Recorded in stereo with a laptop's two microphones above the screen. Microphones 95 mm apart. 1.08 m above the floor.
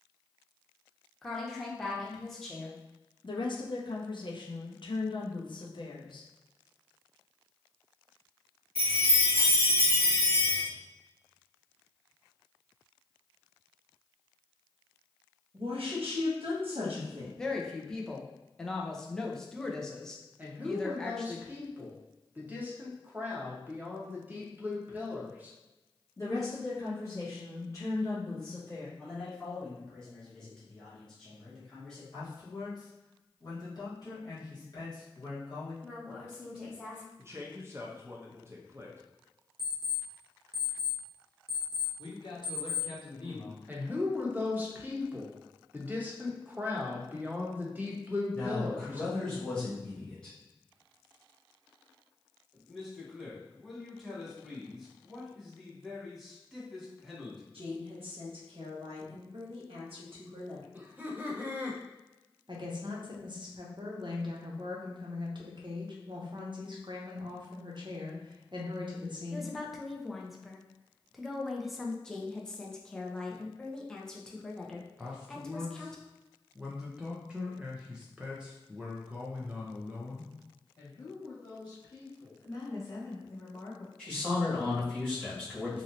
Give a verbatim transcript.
Carly shrank back into his chair. The rest of their conversation turned on Booth's affairs. Why should she have done such a thing? Very few people, and almost no stewardesses. And who Either were actually those people? The distant crowd beyond the deep blue pillars. The rest of their conversation turned on Booth's affair. On the night following the prisoner's visit to the audience chamber, the conversation... Afterwards, when the doctor and his pets were going... Well, what seemed to exasperate... The change itself is one that will take place. We've got to alert Captain Nemo. And who were those people? The distant crowd beyond the deep blue pillars. Now, Carruthers was an idiot. Mister Clerk, will you tell us, please, what is the very stiffest penalty? Jane had sent Caroline an early answer to her letter. I guess not, said Missus Pepper, laying down her work and coming up to the cage, while Phronsie, scrambling off from her chair, and hurried to the scene. He was about to leave Winesburg. To go away to some... Jane had sent Caroline an early answer to her letter. Afterwards, and was counting... when the doctor and his pets were going on alone... And who were those people? The man is evidently remarkable. She sauntered on a few steps toward the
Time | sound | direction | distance
1.2 | a woman speaking | 5° left (ahead or behind) | 1.1 m
3.2 | a woman speaking | 55° left (ahead or behind) | 0.8 m
8.8 | a chime | 80° left | 1.9 m
15.5 | a woman speaking | 80° right | 1.0 m
17.4 | a woman speaking | 5° left (ahead or behind) | 0.6 m
20.4 | a woman speaking | 15° right (ahead or behind) | 1.0 m
26.2 | a woman speaking | 35° left (ahead or behind) | 0.8 m
29.0 | a man speaking | 5° left (ahead or behind) | 1.0 m
32.1 | a man speaking | 45° left (ahead or behind) | 1.3 m
35.8 | a woman speaking | 5° right (ahead or behind) | 0.9 m
37.2 | a man speaking | 30° right (ahead or behind) | 0.7 m
39.6 | an alarm clock | 5° right (ahead or behind) | 1.0 m
42.0 | a man speaking | 55° left (ahead or behind) | 1.2 m
43.7 | a woman speaking | 20° right (ahead or behind) | 0.9 m
48.3 | a man speaking | 10° left (ahead or behind) | 0.7 m
52.5 | a man speaking | centre (ahead or behind) | 1.6 m
57.5 | a woman speaking | 80° right | 0.9 m
60.7 | laughter | 20° right (ahead or behind) | 1.0 m
62.5 | a woman speaking | 55° right (ahead or behind) | 0.7 m
69.3 | a woman speaking | centre (ahead or behind) | 0.6 m
72.0 | a woman speaking | 5° left (ahead or behind) | 0.7 m
75.0 | a man speaking | 10° right (ahead or behind) | 0.6 m
80.8 | a woman speaking | 45° left (ahead or behind) | 1.5 m
82.4 | a woman speaking | 30° left (ahead or behind) | 1.5 m
84.0 | a man speaking | 10° left (ahead or behind) | 1.6 m